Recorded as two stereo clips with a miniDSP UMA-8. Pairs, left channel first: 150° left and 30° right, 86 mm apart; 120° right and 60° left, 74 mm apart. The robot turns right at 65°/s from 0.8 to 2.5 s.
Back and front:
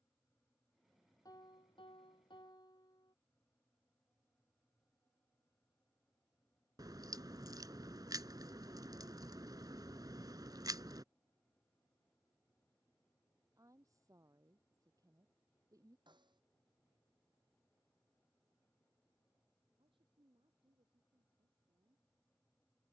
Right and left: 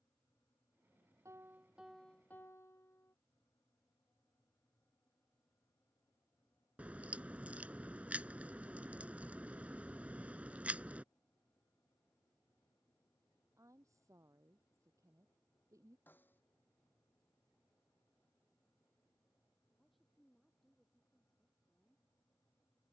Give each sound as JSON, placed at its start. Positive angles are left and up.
{"t": 1.2, "sound": "a piano", "azimuth_deg": 105}
{"t": 6.8, "sound": "a crack", "azimuth_deg": -5}
{"t": 13.6, "sound": "a woman speaking", "azimuth_deg": 20}
{"t": 16.1, "sound": "a snare drum", "azimuth_deg": -55}
{"t": 19.8, "sound": "a woman speaking", "azimuth_deg": -30}